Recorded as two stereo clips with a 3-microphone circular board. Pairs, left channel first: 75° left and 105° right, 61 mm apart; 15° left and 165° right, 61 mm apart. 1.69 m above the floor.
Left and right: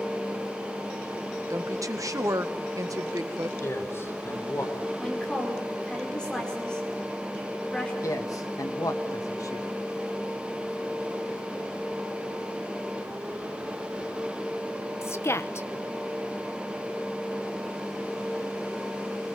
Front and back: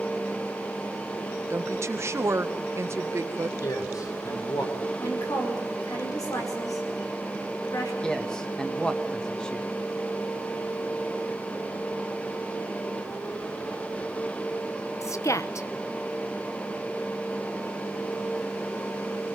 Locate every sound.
1.5 s a woman speaking: 125° right, 1.9 m
3.6 s a man speaking: 30° left, 4.5 m
5.0 s a woman speaking: straight ahead, 5 m
8.0 s a man speaking: 90° left, 2 m
15.0 s a woman speaking: 40° left, 1.0 m